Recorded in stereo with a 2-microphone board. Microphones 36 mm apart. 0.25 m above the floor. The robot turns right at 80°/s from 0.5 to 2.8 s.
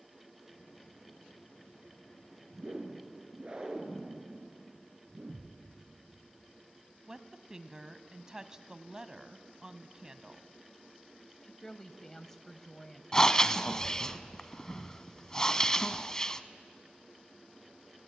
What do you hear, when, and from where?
2.5 s a whoosh: 50° right (ahead or behind), 3 m; by 5.6 s 30° right (ahead or behind), 3 m
7.1 s a woman speaking: 20° right (ahead or behind), 1.3 m
11.4 s a woman speaking: 10° left (ahead or behind), 0.9 m
13.1 s breathing: 20° left (ahead or behind), 0.9 m